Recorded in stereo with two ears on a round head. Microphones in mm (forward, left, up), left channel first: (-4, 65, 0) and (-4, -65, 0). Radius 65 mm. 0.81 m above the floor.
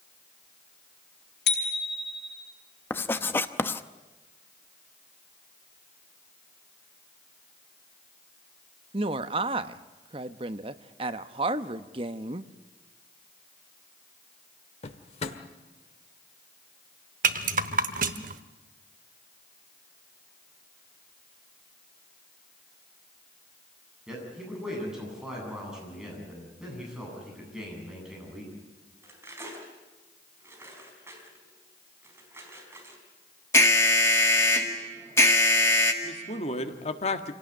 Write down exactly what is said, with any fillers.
Nor I, cried Brenda, at a Harvard game. Yet he would wait until five miles from the end, and then he felt that he could gain and maintain a lead. Miss Woodward, a practical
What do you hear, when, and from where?
1.5 s a bicycle bell: 80° left, 5.5 m
2.9 s writing: 15° left (ahead or behind), 0.8 m
8.9 s a woman speaking: 35° right (ahead or behind), 0.9 m
14.8 s a drawer: 45° left (ahead or behind), 1.5 m
17.2 s a rattle: 60° right (ahead or behind), 0.9 m
24.1 s a man speaking: 5° right (ahead or behind), 9 m
29.0 s cutlery clinking: 15° right (ahead or behind), 4.5 m
33.5 s an alarm: 20° left (ahead or behind), 2.0 m
36.0 s a man speaking: 45° left (ahead or behind), 1.6 m